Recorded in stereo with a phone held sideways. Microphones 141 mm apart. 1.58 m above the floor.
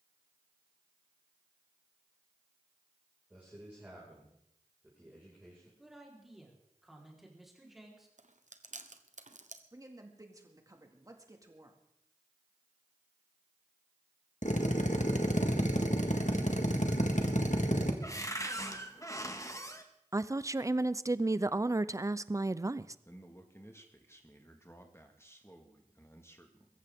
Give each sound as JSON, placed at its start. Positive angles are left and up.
{"t": 3.3, "sound": "a man speaking", "side_deg": -15, "distance_m": 5.5}
{"t": 5.8, "sound": "a man speaking", "side_deg": 0, "distance_m": 4.0}
{"t": 8.2, "sound": "chewing", "side_deg": -65, "distance_m": 1.0}
{"t": 9.7, "sound": "a woman speaking", "side_deg": -25, "distance_m": 2.0}
{"t": 14.4, "sound": "a drill", "side_deg": 65, "distance_m": 1.6}
{"t": 18.0, "sound": "a cupboard door", "side_deg": 25, "distance_m": 1.2}
{"t": 20.1, "sound": "a woman speaking", "side_deg": -25, "distance_m": 0.5}
{"t": 23.1, "sound": "a man speaking", "side_deg": 20, "distance_m": 1.7}